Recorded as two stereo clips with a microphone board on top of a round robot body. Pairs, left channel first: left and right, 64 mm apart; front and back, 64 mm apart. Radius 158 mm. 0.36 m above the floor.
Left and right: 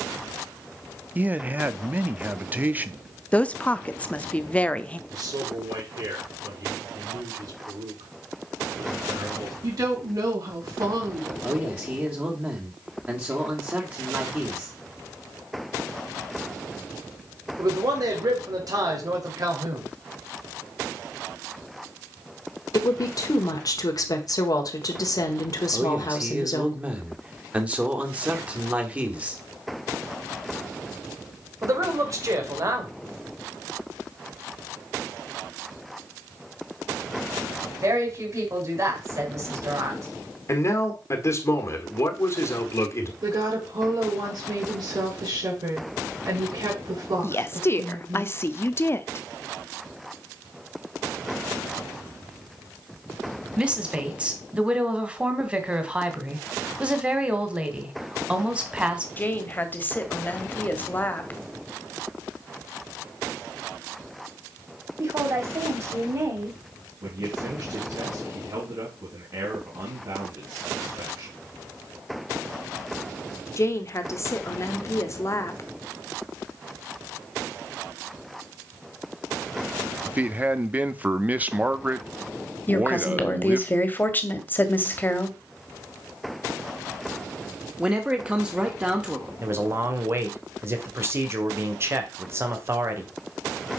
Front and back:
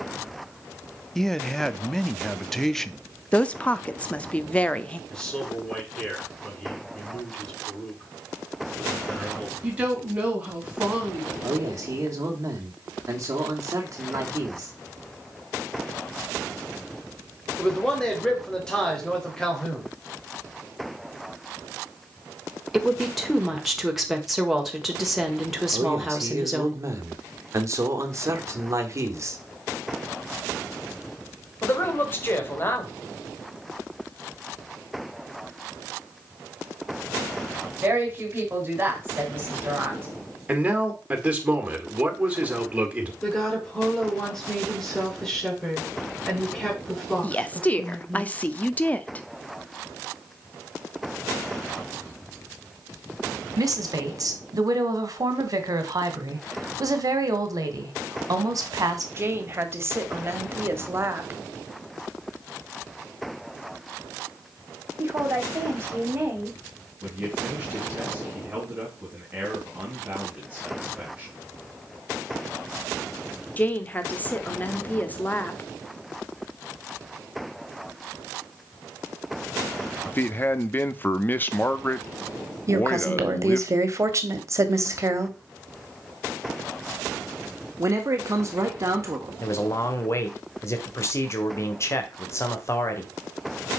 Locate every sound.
1.1 s a man speaking: 80° right, 0.9 m
3.3 s a woman speaking: 45° left, 0.9 m
5.1 s a man speaking: 80° right, 6.5 m
9.6 s a woman speaking: 110° right, 4 m
11.4 s a man speaking: 145° right, 2 m
17.6 s a man speaking: 80° right, 3 m
22.7 s a woman speaking: 90° left, 1.6 m
25.7 s a man speaking: 155° right, 2 m
31.6 s a man speaking: 55° right, 3 m
37.8 s a woman speaking: 125° right, 5 m
40.5 s a man speaking: 115° left, 2 m
43.2 s a woman speaking: 80° right, 6 m
47.2 s a woman speaking: 55° left, 1.0 m
53.6 s a woman speaking: 160° right, 2 m
59.2 s a woman speaking: 145° left, 2.0 m
65.0 s a woman speaking: 130° right, 3.5 m
67.0 s a man speaking: 115° right, 4 m
73.6 s a woman speaking: 60° left, 1.3 m
80.0 s a man speaking: 40° right, 1.1 m
82.7 s a woman speaking: 150° left, 1.7 m
87.8 s a man speaking: 160° right, 1.6 m
89.4 s a man speaking: 40° right, 1.7 m